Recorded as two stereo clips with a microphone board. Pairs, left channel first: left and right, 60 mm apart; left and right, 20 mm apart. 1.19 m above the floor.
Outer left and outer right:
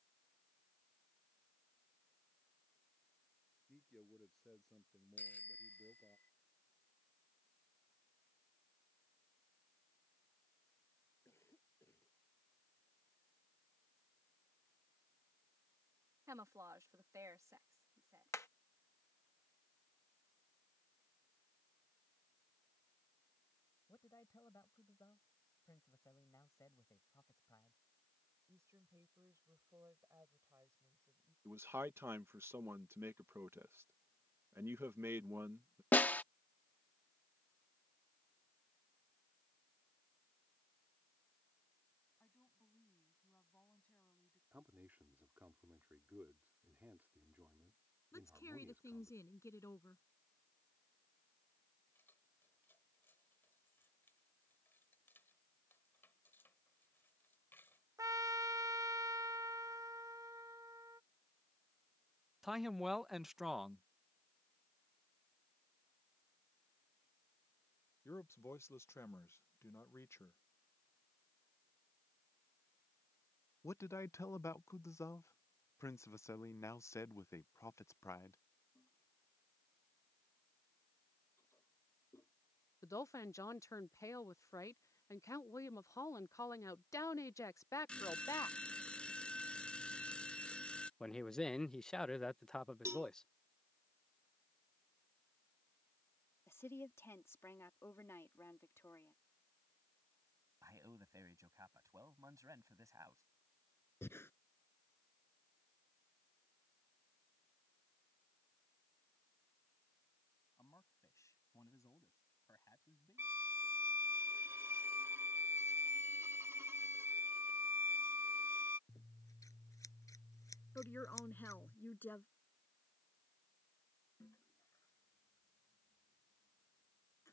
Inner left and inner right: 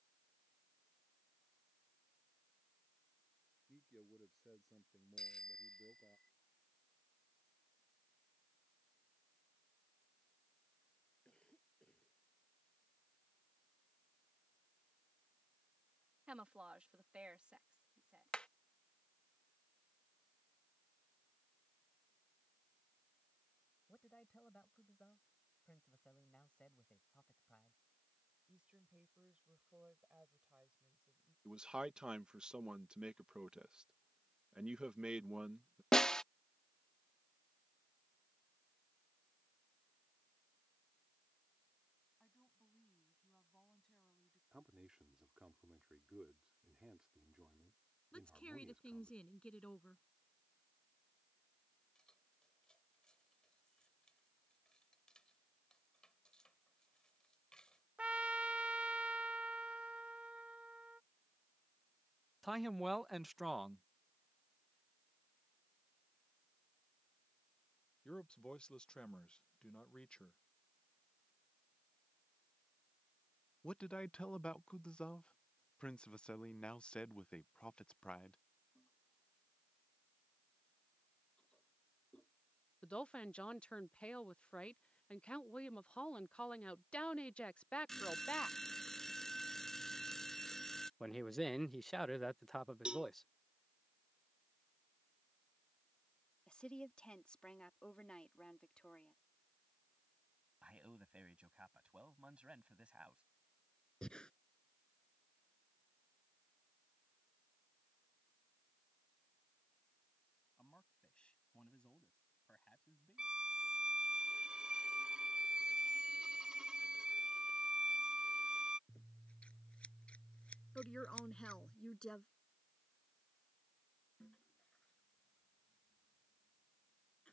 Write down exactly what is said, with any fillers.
Ezekiel would have said something more, but he broke off. Camouflage for the fair sex, he said. What did I tell about Kutuzov? Prince Vasily now said with a prophet's pride. Eastern papers were full of advertisements of Eastern... It was high time for someone to make a protest, and you have made one. I don't believe you have voluntarily... Combinations of complementary goods enhance the enjoyment. Let's carry the things in and get it over. Tie him well and strong. Europe's voiceless tremors do not reach her. What did I tell about Kutuzov? Prince Vasily now said with a prophet's pride. The Dauphin John turned pale with fright, and Count William of Holland calling out, "Down, Ajax! Back, girl, back!" When he was in, he shouted at the top of his voice. A city of tents sprang up overnight round Victoria. I owe the fairy Jocapa twelve months' rent for this house. A markfish, one of his oldest, perhaps his biggest. Go to your own hell, you dev...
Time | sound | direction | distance
3.7 | a man speaking | 10° left (ahead or behind) | ?
5.2 | a bicycle bell | 35° left (ahead or behind) | ?
11.2 | a cough | 55° left (ahead or behind) | ?
16.3 | a woman speaking | 70° right (ahead or behind) | ?
18.3 | hammering | 60° left (ahead or behind) | ?
23.9 | a man speaking | 80° left | ?
28.5 | a woman speaking | 65° right (ahead or behind) | ?
31.4 | a man speaking | 50° right (ahead or behind) | ?
35.9 | a snare drum | 35° left (ahead or behind) | ?
42.2 | a woman speaking | 25° left (ahead or behind) | ?
44.5 | a man speaking | 35° right (ahead or behind) | ?
48.1 | a woman speaking | 60° left (ahead or behind) | ?
52.0 | keys jangling | 40° left (ahead or behind) | ?
58.0 | a trumpet | 85° right | ?
62.4 | a man speaking | 5° right (ahead or behind) | ?
68.0 | a man speaking | 50° left (ahead or behind) | ?
73.6 | a man speaking | 60° left (ahead or behind) | ?
78.8 | a toilet flushing | 50° left (ahead or behind) | ?
82.8 | a woman speaking | 70° left (ahead or behind) | ?
87.9 | a bell | 20° left (ahead or behind) | ?
91.0 | a man speaking | 10° left (ahead or behind) | ?
92.8 | a cowbell | 60° right (ahead or behind) | ?
96.5 | a woman speaking | 50° left (ahead or behind) | ?
100.6 | a man speaking | 75° right (ahead or behind) | ?
104.0 | breathing | 50° left (ahead or behind) | ?
110.6 | a man speaking | 70° left (ahead or behind) | ?
113.2 | a violin | 50° right (ahead or behind) | ?
118.9 | scissors | 80° left | ?
120.8 | a woman speaking | 35° left (ahead or behind) | ?
124.2 | a toilet flushing | 60° left (ahead or behind) | ?